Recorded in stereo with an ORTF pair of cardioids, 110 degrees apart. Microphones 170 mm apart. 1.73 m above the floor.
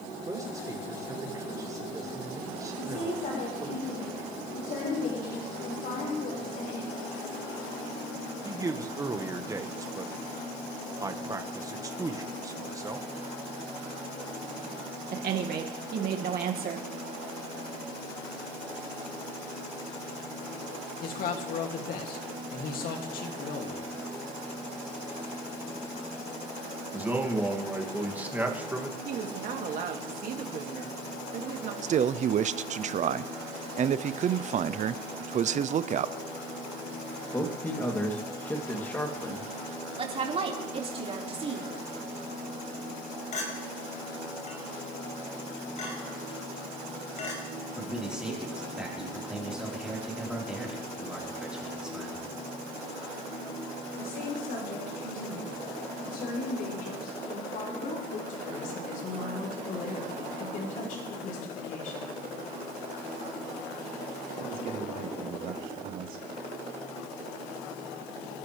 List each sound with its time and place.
0.2 s a man speaking: 20° right, 7 m
2.8 s a woman speaking: 55° left, 6 m
8.4 s a man speaking: 20° right, 1.6 m
15.1 s a woman speaking: 65° right, 2 m
21.0 s a man speaking: 60° left, 2.5 m
26.9 s a man speaking: 10° right, 2.5 m
29.1 s a woman speaking: 55° right, 2.5 m
31.8 s a man speaking: 45° right, 0.7 m
37.3 s a man speaking: 10° left, 3 m
40.0 s a woman speaking: 35° right, 5 m
43.3 s a clink: 45° left, 5 m
47.8 s a man speaking: 5° right, 4.5 m
53.9 s a woman speaking: 60° left, 8.5 m
57.8 s a woman speaking: 50° left, 4.5 m
64.4 s a man speaking: 55° right, 4 m